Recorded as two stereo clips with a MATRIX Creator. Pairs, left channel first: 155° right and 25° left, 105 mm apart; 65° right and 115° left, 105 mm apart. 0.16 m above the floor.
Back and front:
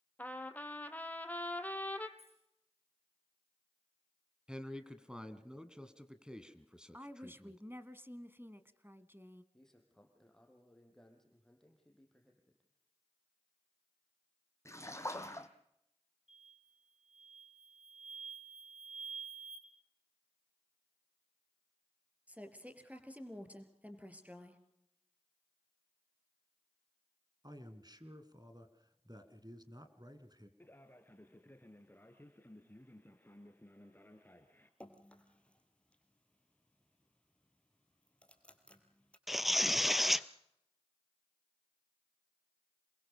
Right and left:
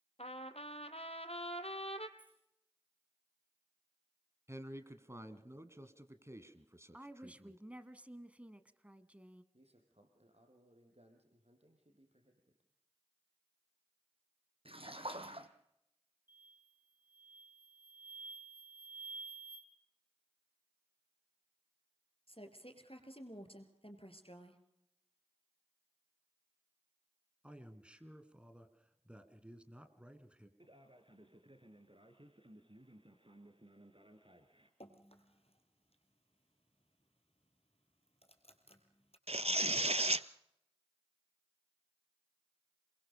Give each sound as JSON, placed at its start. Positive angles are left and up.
{"t": 0.2, "sound": "a trumpet", "azimuth_deg": -80, "distance_m": 1.2}
{"t": 2.2, "sound": "keys jangling", "azimuth_deg": 10, "distance_m": 7.0}
{"t": 4.5, "sound": "a man speaking", "azimuth_deg": 95, "distance_m": 1.6}
{"t": 6.9, "sound": "a woman speaking", "azimuth_deg": 55, "distance_m": 1.1}
{"t": 9.5, "sound": "a man speaking", "azimuth_deg": 120, "distance_m": 5.0}
{"t": 14.7, "sound": "a splash", "azimuth_deg": 140, "distance_m": 1.7}
{"t": 16.3, "sound": "an explosion", "azimuth_deg": -175, "distance_m": 4.0}
{"t": 22.3, "sound": "a woman speaking", "azimuth_deg": -50, "distance_m": 3.0}
{"t": 27.4, "sound": "a man speaking", "azimuth_deg": 40, "distance_m": 1.9}
{"t": 30.6, "sound": "a man speaking", "azimuth_deg": 135, "distance_m": 3.0}
{"t": 34.8, "sound": "dripping", "azimuth_deg": -80, "distance_m": 2.5}
{"t": 39.3, "sound": "tearing paper", "azimuth_deg": 110, "distance_m": 0.6}